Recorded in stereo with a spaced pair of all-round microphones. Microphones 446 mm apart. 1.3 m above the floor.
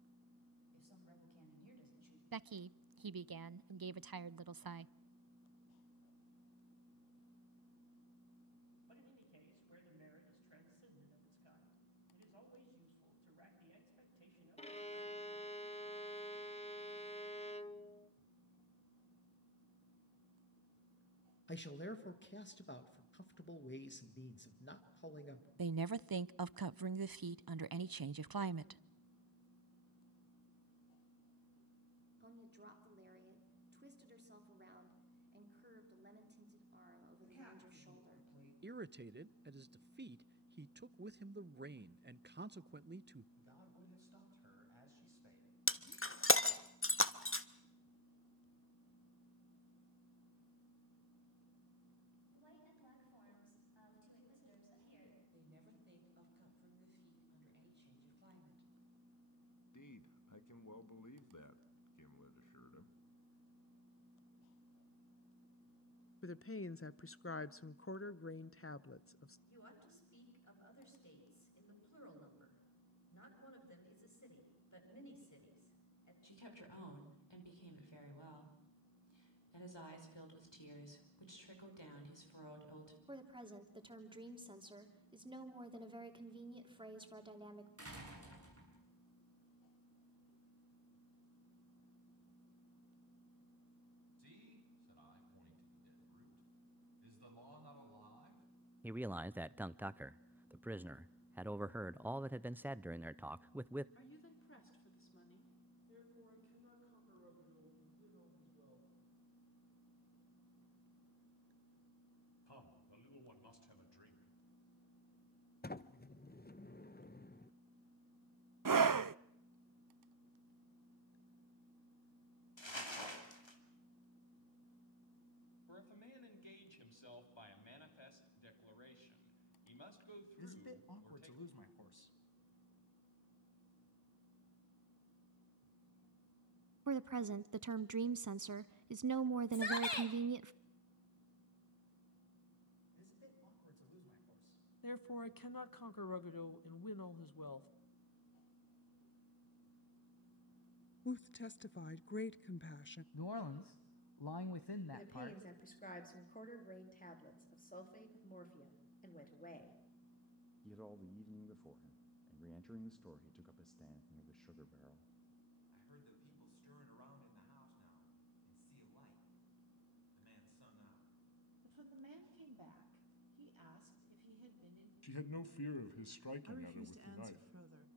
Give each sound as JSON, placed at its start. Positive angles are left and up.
{"t": 0.7, "sound": "a woman speaking", "side_deg": 85, "distance_m": 7.0}
{"t": 2.3, "sound": "a woman speaking", "side_deg": -55, "distance_m": 0.5}
{"t": 8.9, "sound": "a man speaking", "side_deg": -75, "distance_m": 6.5}
{"t": 14.6, "sound": "a violin", "side_deg": 15, "distance_m": 0.8}
{"t": 21.5, "sound": "a man speaking", "side_deg": 25, "distance_m": 1.9}
{"t": 25.6, "sound": "a woman speaking", "side_deg": -50, "distance_m": 0.6}
{"t": 32.2, "sound": "a woman speaking", "side_deg": -20, "distance_m": 3.0}
{"t": 37.2, "sound": "a woman speaking", "side_deg": 85, "distance_m": 6.5}
{"t": 38.6, "sound": "a man speaking", "side_deg": -25, "distance_m": 0.6}
{"t": 43.4, "sound": "a man speaking", "side_deg": 85, "distance_m": 6.5}
{"t": 45.7, "sound": "breaking glass", "side_deg": 30, "distance_m": 0.9}
{"t": 52.3, "sound": "a woman speaking", "side_deg": -75, "distance_m": 9.5}
{"t": 55.3, "sound": "a woman speaking", "side_deg": -25, "distance_m": 7.5}
{"t": 59.7, "sound": "a man speaking", "side_deg": 40, "distance_m": 1.4}
{"t": 66.2, "sound": "a woman speaking", "side_deg": 30, "distance_m": 0.6}
{"t": 69.5, "sound": "a woman speaking", "side_deg": 40, "distance_m": 8.0}
{"t": 76.2, "sound": "a woman speaking", "side_deg": 70, "distance_m": 5.5}
{"t": 83.1, "sound": "a woman speaking", "side_deg": -10, "distance_m": 3.0}
{"t": 87.8, "sound": "a door slam", "side_deg": -30, "distance_m": 8.0}
{"t": 94.2, "sound": "a man speaking", "side_deg": -60, "distance_m": 7.5}
{"t": 98.8, "sound": "a man speaking", "side_deg": -5, "distance_m": 0.5}
{"t": 104.0, "sound": "a woman speaking", "side_deg": 30, "distance_m": 3.5}
{"t": 105.9, "sound": "a man speaking", "side_deg": -25, "distance_m": 7.5}
{"t": 112.5, "sound": "a man speaking", "side_deg": 65, "distance_m": 4.5}
{"t": 115.6, "sound": "a sliding door", "side_deg": 20, "distance_m": 0.6}
{"t": 118.7, "sound": "a scream", "side_deg": -45, "distance_m": 0.6}
{"t": 122.6, "sound": "crumpling", "side_deg": 80, "distance_m": 3.0}
{"t": 125.7, "sound": "a man speaking", "side_deg": 75, "distance_m": 3.5}
{"t": 130.4, "sound": "a man speaking", "side_deg": 55, "distance_m": 1.8}
{"t": 136.9, "sound": "a woman speaking", "side_deg": -45, "distance_m": 0.5}
{"t": 139.5, "sound": "a shout", "side_deg": 70, "distance_m": 1.2}
{"t": 142.9, "sound": "a man speaking", "side_deg": 70, "distance_m": 7.0}
{"t": 144.8, "sound": "a man speaking", "side_deg": 50, "distance_m": 1.0}
{"t": 151.1, "sound": "a woman speaking", "side_deg": 25, "distance_m": 0.5}
{"t": 153.1, "sound": "a man speaking", "side_deg": 60, "distance_m": 1.0}
{"t": 154.9, "sound": "a woman speaking", "side_deg": 20, "distance_m": 3.0}
{"t": 160.6, "sound": "a man speaking", "side_deg": 0, "distance_m": 1.2}
{"t": 165.7, "sound": "a man speaking", "side_deg": 60, "distance_m": 6.0}
{"t": 171.6, "sound": "a woman speaking", "side_deg": -85, "distance_m": 2.5}
{"t": 175.0, "sound": "a man speaking", "side_deg": 60, "distance_m": 1.3}
{"t": 176.5, "sound": "a woman speaking", "side_deg": -35, "distance_m": 2.0}